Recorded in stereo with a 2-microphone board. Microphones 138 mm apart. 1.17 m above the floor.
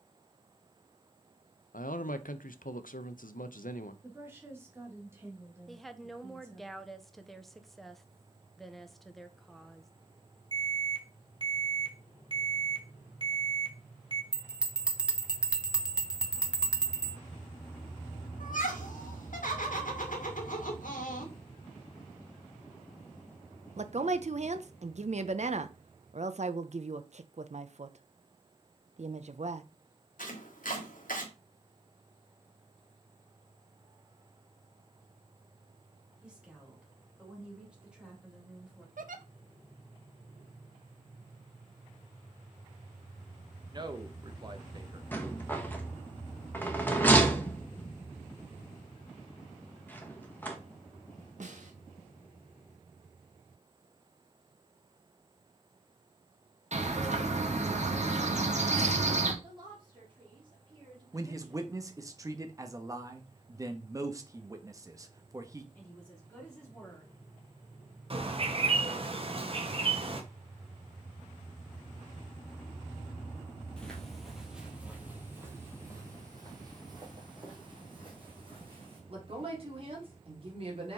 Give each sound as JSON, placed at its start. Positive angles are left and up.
{"t": 1.7, "sound": "a man speaking", "side_deg": 85, "distance_m": 0.7}
{"t": 4.0, "sound": "a woman speaking", "side_deg": -15, "distance_m": 2.0}
{"t": 5.7, "sound": "a woman speaking", "side_deg": 0, "distance_m": 0.8}
{"t": 10.5, "sound": "an alarm", "side_deg": -40, "distance_m": 1.3}
{"t": 14.3, "sound": "a bell", "side_deg": -10, "distance_m": 1.2}
{"t": 18.4, "sound": "laughter", "side_deg": 75, "distance_m": 2.5}
{"t": 23.8, "sound": "a woman speaking", "side_deg": -55, "distance_m": 0.7}
{"t": 30.2, "sound": "chopping", "side_deg": 80, "distance_m": 1.8}
{"t": 36.2, "sound": "a woman speaking", "side_deg": -5, "distance_m": 3.5}
{"t": 39.0, "sound": "a giggle", "side_deg": -75, "distance_m": 0.8}
{"t": 43.7, "sound": "a man speaking", "side_deg": -30, "distance_m": 0.9}
{"t": 45.1, "sound": "a rattle", "side_deg": 15, "distance_m": 1.0}
{"t": 51.4, "sound": "a snare drum", "side_deg": -65, "distance_m": 1.5}
{"t": 56.7, "sound": "a bird", "side_deg": -55, "distance_m": 1.4}
{"t": 59.4, "sound": "a woman speaking", "side_deg": -35, "distance_m": 3.0}
{"t": 61.1, "sound": "a man speaking", "side_deg": -25, "distance_m": 1.1}
{"t": 65.8, "sound": "a woman speaking", "side_deg": 10, "distance_m": 3.0}
{"t": 68.1, "sound": "a bird", "side_deg": -45, "distance_m": 1.1}
{"t": 73.8, "sound": "footsteps", "side_deg": 10, "distance_m": 1.8}
{"t": 79.1, "sound": "a woman speaking", "side_deg": -45, "distance_m": 2.5}